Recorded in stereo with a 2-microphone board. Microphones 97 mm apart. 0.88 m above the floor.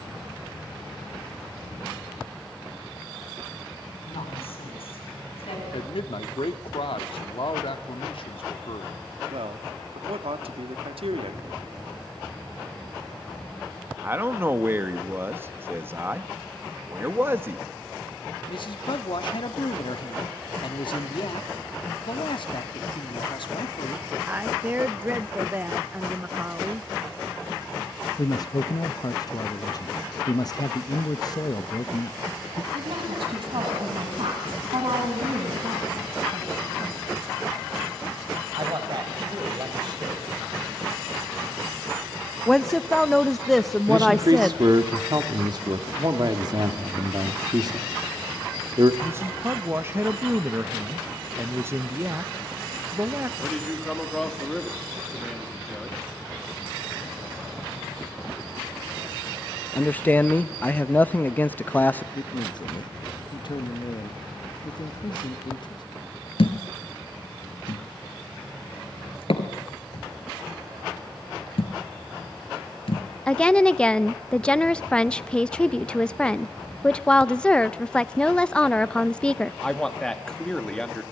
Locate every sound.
4.1 s a woman speaking: 80° left, 8.5 m; by 5.6 s 75° left (ahead or behind), 7.5 m
5.7 s a man speaking: 65° left (ahead or behind), 1.6 m
9.3 s a man speaking: 80° right, 1.4 m
14.0 s a man speaking: 25° right (ahead or behind), 1.3 m
18.5 s a man speaking: 55° left (ahead or behind), 1.7 m
24.3 s a woman speaking: 20° right (ahead or behind), 0.6 m
28.2 s a man speaking: 40° left (ahead or behind), 0.7 m
32.7 s a woman speaking: 70° right (ahead or behind), 8.5 m
38.5 s a man speaking: 50° right (ahead or behind), 4 m
42.5 s a woman speaking: centre (ahead or behind), 0.5 m
43.9 s a man speaking: 45° right (ahead or behind), 1.9 m
49.0 s a man speaking: 25° right (ahead or behind), 0.6 m
53.4 s a man speaking: 5° left (ahead or behind), 2 m
59.8 s a man speaking: 20° left (ahead or behind), 0.5 m
62.1 s a man speaking: 50° left (ahead or behind), 1.1 m
66.4 s a thud: 70° left (ahead or behind), 2.5 m
73.3 s a woman speaking: 10° left (ahead or behind), 0.5 m
79.6 s a man speaking: 10° left (ahead or behind), 1.6 m